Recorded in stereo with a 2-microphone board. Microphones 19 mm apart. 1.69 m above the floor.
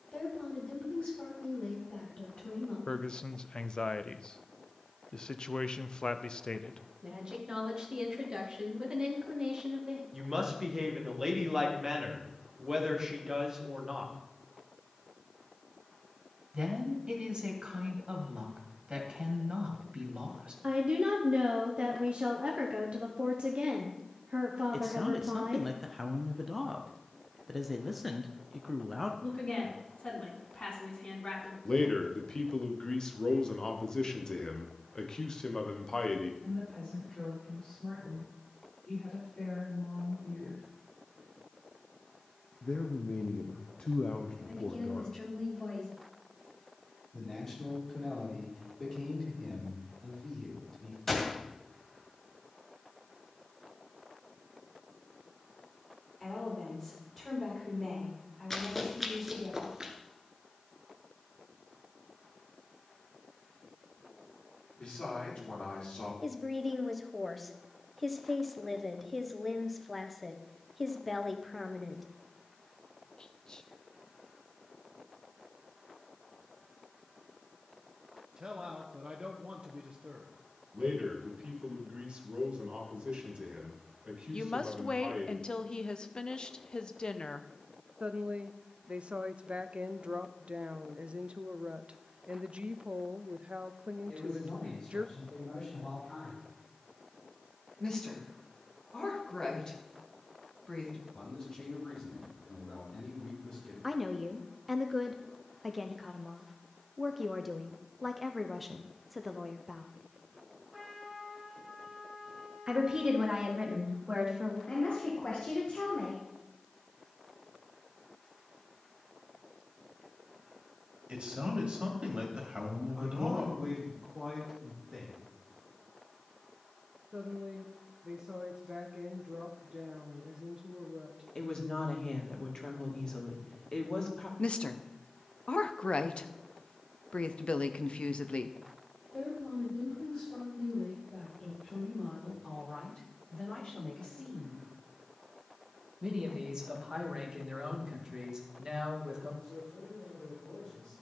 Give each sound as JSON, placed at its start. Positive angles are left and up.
{"t": 0.1, "sound": "a woman speaking", "side_deg": 70, "distance_m": 4.5}
{"t": 2.9, "sound": "a man speaking", "side_deg": 50, "distance_m": 0.5}
{"t": 7.0, "sound": "a woman speaking", "side_deg": -50, "distance_m": 2.5}
{"t": 10.1, "sound": "a woman speaking", "side_deg": -25, "distance_m": 1.9}
{"t": 16.5, "sound": "a woman speaking", "side_deg": -55, "distance_m": 1.9}
{"t": 20.6, "sound": "a woman speaking", "side_deg": -85, "distance_m": 1.0}
{"t": 24.7, "sound": "a man speaking", "side_deg": -5, "distance_m": 0.7}
{"t": 29.2, "sound": "a woman speaking", "side_deg": 75, "distance_m": 4.0}
{"t": 31.6, "sound": "a man speaking", "side_deg": 35, "distance_m": 1.1}
{"t": 36.4, "sound": "a woman speaking", "side_deg": 50, "distance_m": 5.5}
{"t": 42.6, "sound": "a man speaking", "side_deg": 65, "distance_m": 0.7}
{"t": 44.5, "sound": "a woman speaking", "side_deg": 30, "distance_m": 5.0}
{"t": 47.1, "sound": "a man speaking", "side_deg": 15, "distance_m": 3.5}
{"t": 51.1, "sound": "a gunshot", "side_deg": 5, "distance_m": 2.5}
{"t": 56.2, "sound": "a woman speaking", "side_deg": 5, "distance_m": 5.5}
{"t": 58.5, "sound": "running footsteps", "side_deg": 15, "distance_m": 1.7}
{"t": 64.8, "sound": "a man speaking", "side_deg": 65, "distance_m": 4.0}
{"t": 66.2, "sound": "a woman speaking", "side_deg": 5, "distance_m": 1.0}
{"t": 73.2, "sound": "whispering", "side_deg": 40, "distance_m": 0.8}
{"t": 78.4, "sound": "a man speaking", "side_deg": -50, "distance_m": 1.0}
{"t": 80.7, "sound": "a man speaking", "side_deg": -70, "distance_m": 2.0}
{"t": 84.3, "sound": "a woman speaking", "side_deg": 45, "distance_m": 0.7}
{"t": 88.0, "sound": "a woman speaking", "side_deg": -75, "distance_m": 0.6}
{"t": 94.1, "sound": "a man speaking", "side_deg": 45, "distance_m": 6.0}
{"t": 97.8, "sound": "a woman speaking", "side_deg": 30, "distance_m": 2.5}
{"t": 101.1, "sound": "a man speaking", "side_deg": 35, "distance_m": 5.0}
{"t": 103.8, "sound": "a woman speaking", "side_deg": -5, "distance_m": 0.7}
{"t": 110.7, "sound": "a trumpet", "side_deg": -5, "distance_m": 4.0}
{"t": 112.7, "sound": "a woman speaking", "side_deg": -40, "distance_m": 1.4}
{"t": 114.7, "sound": "a woman speaking", "side_deg": 75, "distance_m": 2.0}
{"t": 121.1, "sound": "a man speaking", "side_deg": -80, "distance_m": 3.0}
{"t": 123.0, "sound": "a man speaking", "side_deg": -5, "distance_m": 2.5}
{"t": 127.1, "sound": "a woman speaking", "side_deg": -35, "distance_m": 1.0}
{"t": 131.3, "sound": "a woman speaking", "side_deg": 45, "distance_m": 2.0}
{"t": 134.4, "sound": "a woman speaking", "side_deg": 75, "distance_m": 0.7}
{"t": 139.1, "sound": "a woman speaking", "side_deg": 30, "distance_m": 5.5}
{"t": 142.4, "sound": "a woman speaking", "side_deg": 55, "distance_m": 5.5}
{"t": 146.0, "sound": "a man speaking", "side_deg": -40, "distance_m": 2.0}
{"t": 149.4, "sound": "a man speaking", "side_deg": 70, "distance_m": 4.0}